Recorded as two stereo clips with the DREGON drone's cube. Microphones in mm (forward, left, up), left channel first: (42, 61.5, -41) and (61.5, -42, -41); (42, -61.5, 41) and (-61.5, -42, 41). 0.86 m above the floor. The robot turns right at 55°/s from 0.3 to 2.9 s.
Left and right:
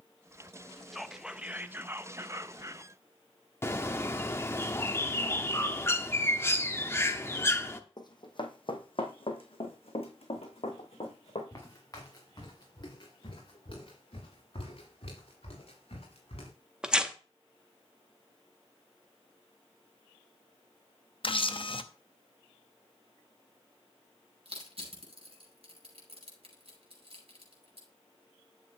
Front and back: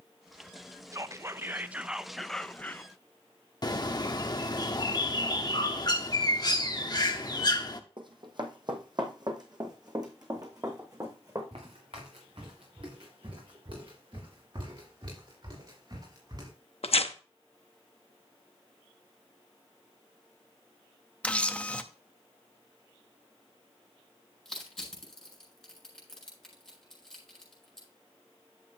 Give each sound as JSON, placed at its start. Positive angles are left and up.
{"t": 0.9, "sound": "whispering", "azimuth_deg": -170, "distance_m": 0.5}
{"t": 3.6, "sound": "a bird", "azimuth_deg": 30, "distance_m": 0.7}
{"t": 8.0, "sound": "running footsteps", "azimuth_deg": 140, "distance_m": 1.8}
{"t": 11.5, "sound": "footsteps", "azimuth_deg": 160, "distance_m": 3.0}
{"t": 16.8, "sound": "tearing paper", "azimuth_deg": 0, "distance_m": 0.7}
{"t": 21.2, "sound": "a camera shutter", "azimuth_deg": 65, "distance_m": 0.6}
{"t": 24.4, "sound": "crushing", "azimuth_deg": -95, "distance_m": 5.0}